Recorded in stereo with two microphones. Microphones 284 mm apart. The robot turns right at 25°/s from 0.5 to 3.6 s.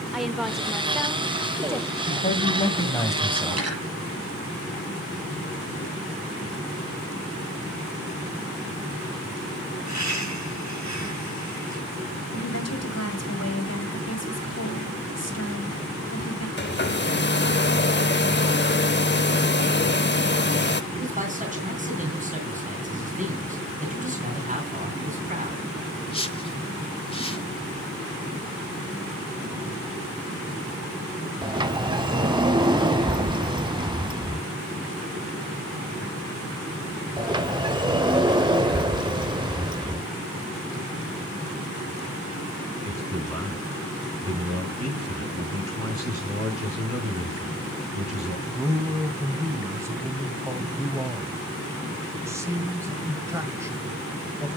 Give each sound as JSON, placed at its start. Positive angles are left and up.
{"t": 0.1, "sound": "a woman speaking", "side_deg": 0, "distance_m": 1.1}
{"t": 2.1, "sound": "a man speaking", "azimuth_deg": 145, "distance_m": 1.9}
{"t": 3.5, "sound": "cutlery clinking", "side_deg": -55, "distance_m": 5.5}
{"t": 9.8, "sound": "laughter", "side_deg": -75, "distance_m": 5.5}
{"t": 12.3, "sound": "a woman speaking", "side_deg": 60, "distance_m": 2.0}
{"t": 16.6, "sound": "a hair dryer", "side_deg": 40, "distance_m": 0.6}
{"t": 20.9, "sound": "a man speaking", "side_deg": -25, "distance_m": 3.5}
{"t": 26.1, "sound": "a whoosh", "side_deg": 20, "distance_m": 1.1}
{"t": 31.4, "sound": "a sliding door", "side_deg": -15, "distance_m": 0.5}
{"t": 37.2, "sound": "a sliding door", "side_deg": -15, "distance_m": 0.8}
{"t": 42.8, "sound": "a man speaking", "side_deg": -55, "distance_m": 4.5}
{"t": 48.5, "sound": "a man speaking", "side_deg": -10, "distance_m": 1.8}